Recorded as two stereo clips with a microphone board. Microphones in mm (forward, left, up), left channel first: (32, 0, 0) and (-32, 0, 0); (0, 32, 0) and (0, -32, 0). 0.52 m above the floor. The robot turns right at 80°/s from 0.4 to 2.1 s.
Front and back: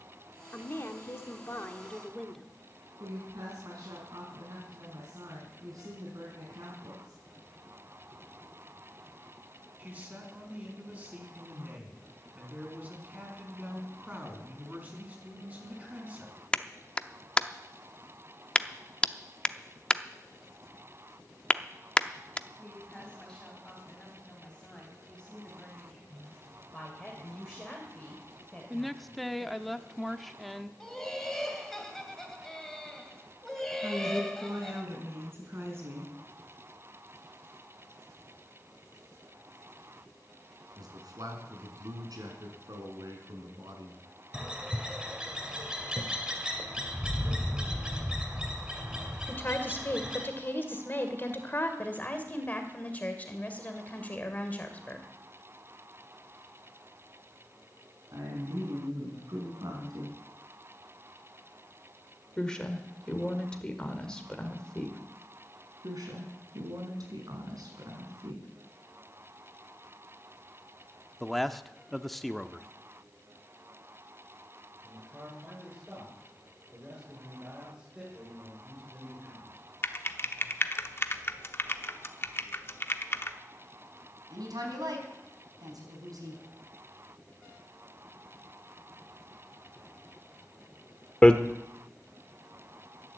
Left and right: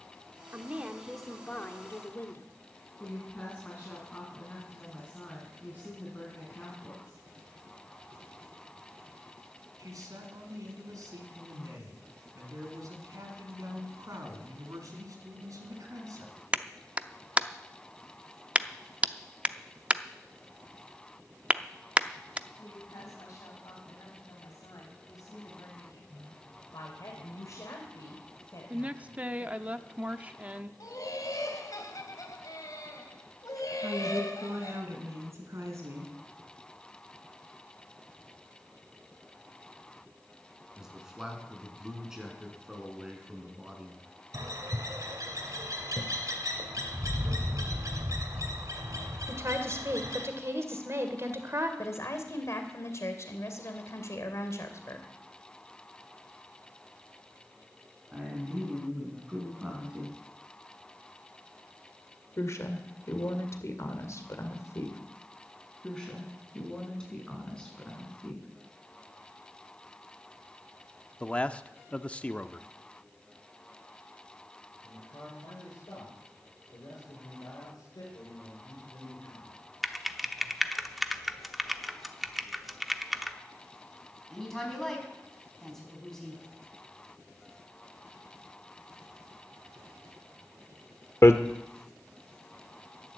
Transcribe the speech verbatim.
A man hastened by under the window. When you pass my shop often enough to know my sign, you've seen the burden account books. She sat on the end of the seat in the nave, and there was a cap and gown crowd of university students in the transept. When you pass my shop often enough to know my sign, you've seen the burden. By heaven, you shan't be. The next day, I left Marsh and... How you did fly out at me and surprise me. As the flap of the blue jacket fell away from the body, he tried to speak, but to Katie's dismay, began to cry. But his eyes came back from the church and rested on the country around Sharpsburg. I am leaving with good party. Rusha, you wanted to be honest, but I'm a thief. Rusha, you wanted to be honest, but I'm a thief. The last of the Sea Rovers. When the car finally stopped, the rest of them got out stiffly and refused to leave the house. Anytime you like, answered the woozy. But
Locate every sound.
0.5 s a woman speaking: 45° right, 1.6 m; by 2.5 s 80° left, 1.6 m
3.0 s a woman speaking: 155° left, 4.5 m
9.8 s a man speaking: 115° right, 4 m
16.5 s a clap: 50° right, 0.5 m
22.6 s a woman speaking: 75° left, 4 m
26.1 s a woman speaking: 85° left, 2.5 m
28.7 s a woman speaking: 90° right, 0.7 m
30.8 s laughter: 85° left, 3 m
33.8 s a woman speaking: 130° right, 5 m
40.8 s a man speaking: 170° right, 4.5 m
44.3 s a bird: 105° right, 1.9 m
49.3 s a woman speaking: 55° right, 1.9 m
51.8 s a woman speaking: 60° left, 2.5 m
58.1 s a man speaking: 165° right, 5 m
62.4 s a woman speaking: 75° left, 2 m
65.8 s a woman speaking: 170° left, 5 m
71.2 s a man speaking: 85° left, 0.7 m
74.8 s a man speaking: 105° left, 8 m
79.8 s typing on a keyboard: straight ahead, 0.9 m
84.3 s a woman speaking: 175° left, 4.5 m
91.2 s hammering: 70° left, 1.0 m